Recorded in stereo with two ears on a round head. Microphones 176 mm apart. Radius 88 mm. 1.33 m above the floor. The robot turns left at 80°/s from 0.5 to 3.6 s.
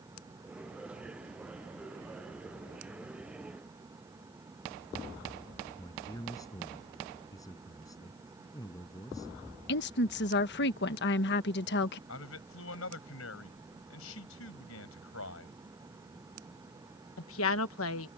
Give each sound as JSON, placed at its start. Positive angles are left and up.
{"t": 5.8, "sound": "a man speaking", "side_deg": 20}
{"t": 9.7, "sound": "a woman speaking", "side_deg": 60}
{"t": 12.1, "sound": "a man speaking", "side_deg": 85}
{"t": 17.2, "sound": "a woman speaking", "side_deg": 80}